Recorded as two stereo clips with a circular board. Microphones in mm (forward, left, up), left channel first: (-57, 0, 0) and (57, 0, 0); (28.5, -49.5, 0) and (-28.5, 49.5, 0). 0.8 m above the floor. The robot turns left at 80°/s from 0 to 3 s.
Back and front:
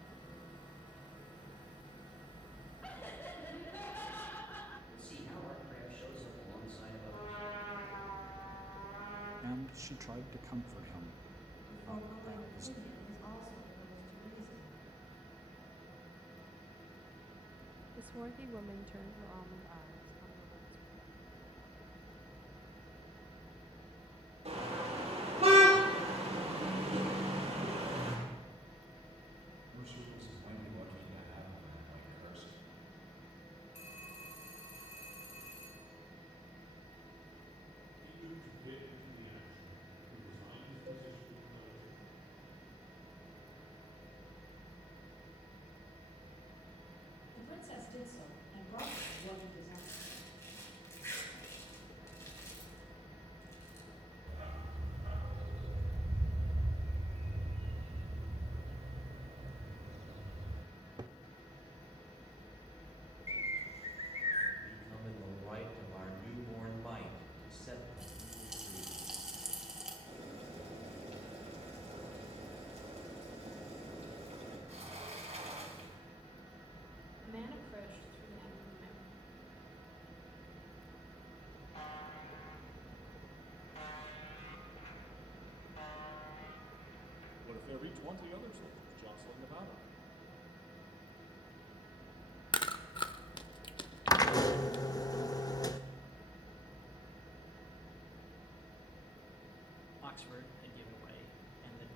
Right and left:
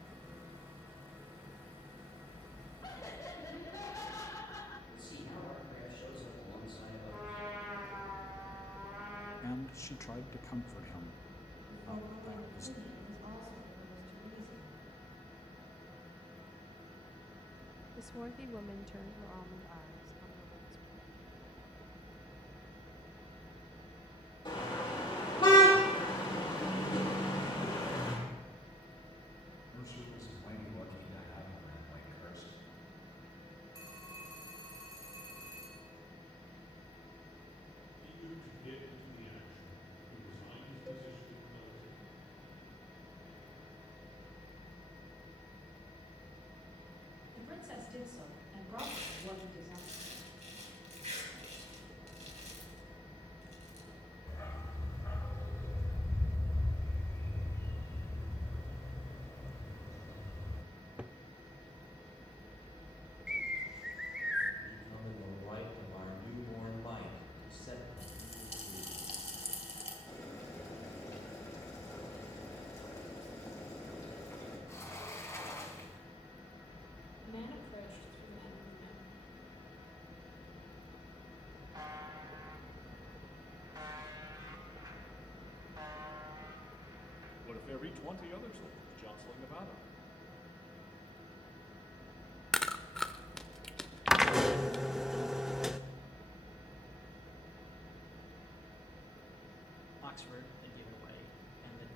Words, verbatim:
See how our craft shows up alongside of ours. And she tried to comfort him. Oh, that was The swarthy woman turned her almond eyes on her lips. Mercer was mighty lucky to have a man like Kirsten. Eager to get into the action, he resigned his position to military. The princess did so, and brought her what he desired. Becoming the light of our newborn light, set the people free. The man approached through the empty room. What if every twenty other souls jostling about him? Oxford had given way, and the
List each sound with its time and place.
2.8 s laughter: 100° right, 1.4 m; by 4.8 s 115° right, 1.4 m
4.9 s a man speaking: 100° right, 8 m
7.1 s a trumpet: 155° right, 9.5 m
9.4 s a man speaking: 25° right, 0.8 m
11.7 s a woman speaking: 115° left, 7.5 m
18.0 s a woman speaking: 45° left, 0.6 m
24.4 s a car horn: 15° right, 9 m
29.7 s a man speaking: 5° right, 4.5 m
33.8 s a phone ringing: 175° left, 4.5 m
38.0 s a man speaking: 50° right, 5.5 m
40.9 s a cowbell: 30° left, 1.0 m
47.3 s a woman speaking: 160° right, 7.5 m
48.8 s crushing: 115° left, 3.5 m
54.3 s a dog barking: 5° left, 1.1 m
60.7 s a cupboard door: 45° left, 0.6 m
63.3 s a bird: 155° right, 0.9 m
64.6 s a man speaking: 95° right, 6 m
68.0 s a pop: 85° right, 3 m
70.1 s boiling: straight ahead, 6 m
74.7 s a sliding door: 5° left, 2.5 m
77.2 s a woman speaking: 75° right, 3.5 m
81.7 s a buzzer: 170° left, 2 m
87.4 s a man speaking: 15° left, 1.4 m
92.5 s chewing: 145° right, 0.7 m
94.1 s a drill: 155° right, 0.6 m
100.0 s a man speaking: 115° right, 1.2 m